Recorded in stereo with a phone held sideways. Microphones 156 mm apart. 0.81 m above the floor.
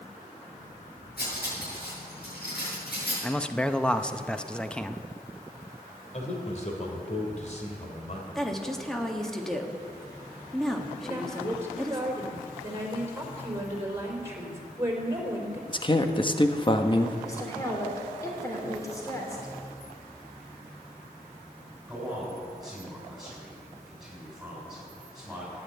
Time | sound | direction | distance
1.2 | cutlery clinking | 90° left | 7 m
3.2 | a man speaking | 5° left (ahead or behind) | 0.7 m
6.1 | a man speaking | 50° left (ahead or behind) | 3 m
8.3 | a woman speaking | centre (ahead or behind) | 1.6 m
11.0 | a woman speaking | 15° right (ahead or behind) | 3.5 m
15.7 | a man speaking | 30° left (ahead or behind) | 1.0 m
17.2 | a woman speaking | 20° left (ahead or behind) | 3 m
21.9 | a man speaking | 5° right (ahead or behind) | 7 m